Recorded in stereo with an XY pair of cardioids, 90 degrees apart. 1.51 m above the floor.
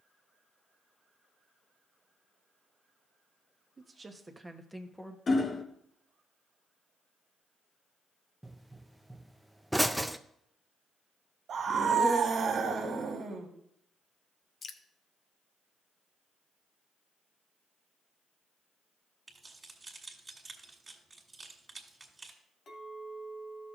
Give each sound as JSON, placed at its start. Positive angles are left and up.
{"t": 3.8, "sound": "a woman speaking", "azimuth_deg": -35, "distance_m": 1.4}
{"t": 5.3, "sound": "hammering", "azimuth_deg": 40, "distance_m": 0.8}
{"t": 8.4, "sound": "a pop", "azimuth_deg": -5, "distance_m": 0.5}
{"t": 11.5, "sound": "a scream", "azimuth_deg": -60, "distance_m": 1.5}
{"t": 14.6, "sound": "dripping", "azimuth_deg": 45, "distance_m": 0.8}
{"t": 19.3, "sound": "keys jangling", "azimuth_deg": -30, "distance_m": 2.0}
{"t": 22.7, "sound": "a clink", "azimuth_deg": 60, "distance_m": 3.0}